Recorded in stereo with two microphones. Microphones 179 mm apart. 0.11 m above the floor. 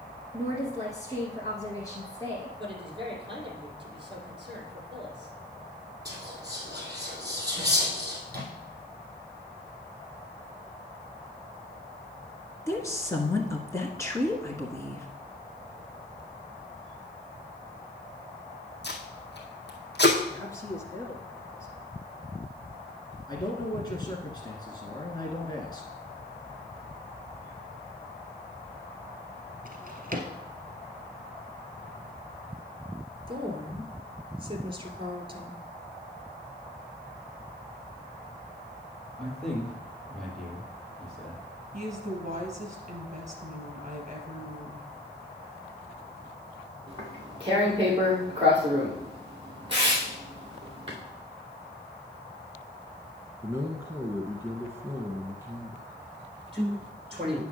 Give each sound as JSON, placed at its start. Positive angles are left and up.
{"t": 0.3, "sound": "a woman speaking", "side_deg": 20, "distance_m": 1.8}
{"t": 2.6, "sound": "a woman speaking", "side_deg": -25, "distance_m": 3.5}
{"t": 6.0, "sound": "whispering", "side_deg": -20, "distance_m": 3.0}
{"t": 8.3, "sound": "a microwave", "side_deg": -50, "distance_m": 3.0}
{"t": 12.7, "sound": "a woman speaking", "side_deg": 15, "distance_m": 1.5}
{"t": 18.8, "sound": "tape being pulled", "side_deg": 70, "distance_m": 1.8}
{"t": 20.3, "sound": "a man speaking", "side_deg": 15, "distance_m": 1.9}
{"t": 23.3, "sound": "a man speaking", "side_deg": 25, "distance_m": 1.3}
{"t": 29.6, "sound": "a drawer", "side_deg": -50, "distance_m": 1.4}
{"t": 33.3, "sound": "a woman speaking", "side_deg": -30, "distance_m": 1.8}
{"t": 39.2, "sound": "a man speaking", "side_deg": 5, "distance_m": 3.5}
{"t": 41.7, "sound": "a woman speaking", "side_deg": -45, "distance_m": 2.5}
{"t": 46.9, "sound": "tearing paper", "side_deg": -30, "distance_m": 3.5}
{"t": 53.4, "sound": "a man speaking", "side_deg": -15, "distance_m": 1.6}
{"t": 56.5, "sound": "a man speaking", "side_deg": -30, "distance_m": 4.5}